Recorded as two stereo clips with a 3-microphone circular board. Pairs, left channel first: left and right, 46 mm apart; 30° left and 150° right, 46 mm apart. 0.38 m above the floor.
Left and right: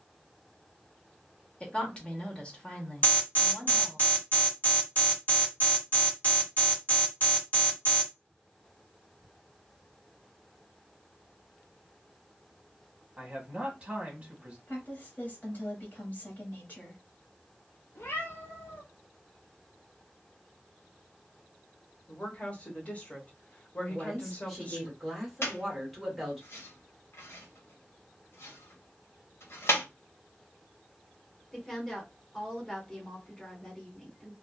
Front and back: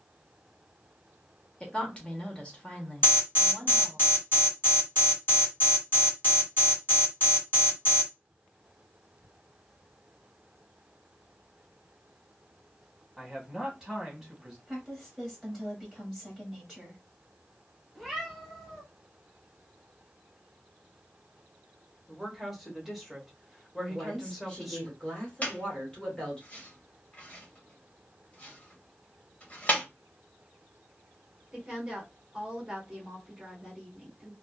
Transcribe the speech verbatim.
It got to be noticed finally. And one ball. I have not time to pres- Practice this until it becomes second nature. The workhouse to the district, where he Once kept himself. She gave a glass of water to a Belgian. They found out all about the Amalfi Drive that evening and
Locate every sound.
1.6 s a woman speaking: 65° left, 0.9 m
3.0 s an alarm: 50° left, 1.9 m
13.2 s a man speaking: 70° right, 1.1 m
14.7 s a woman speaking: 110° left, 1.2 m
17.9 s a cat meowing: 120° left, 0.7 m
22.1 s a woman speaking: 125° left, 1.0 m
23.9 s a woman speaking: 5° right, 1.3 m
25.4 s a squeak: 85° left, 0.8 m
31.5 s a woman speaking: 155° left, 1.3 m